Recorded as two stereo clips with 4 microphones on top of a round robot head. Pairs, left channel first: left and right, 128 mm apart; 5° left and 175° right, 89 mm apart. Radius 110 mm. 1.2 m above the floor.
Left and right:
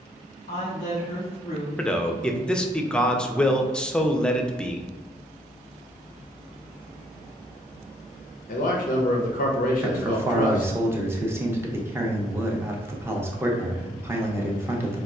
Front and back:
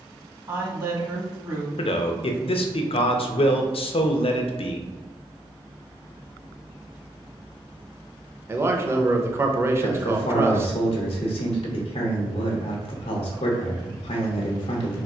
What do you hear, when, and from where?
0.5 s a woman speaking: 140° left, 1.5 m
1.8 s a man speaking: 5° left, 0.5 m
8.5 s a man speaking: 120° left, 0.6 m
9.8 s a man speaking: 15° right, 0.7 m